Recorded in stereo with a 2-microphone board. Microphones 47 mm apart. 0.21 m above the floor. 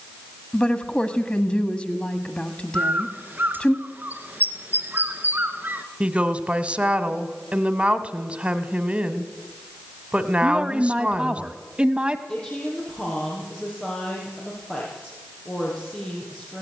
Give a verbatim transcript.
But of course you can do as you like about today. To he goes by saddle, and the mountains hem him in. But now you are he in smiles. My power. In my itching in the palm is a sign of a fight, or of seeing a stranger.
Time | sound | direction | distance
0.5 | a woman speaking | 25° left (ahead or behind) | 1.4 m
2.8 | a bird | 45° right (ahead or behind) | 1.4 m
6.0 | a woman speaking | 25° right (ahead or behind) | 1.4 m
10.4 | a woman speaking | 20° right (ahead or behind) | 1.1 m
12.3 | a woman speaking | 15° left (ahead or behind) | 6 m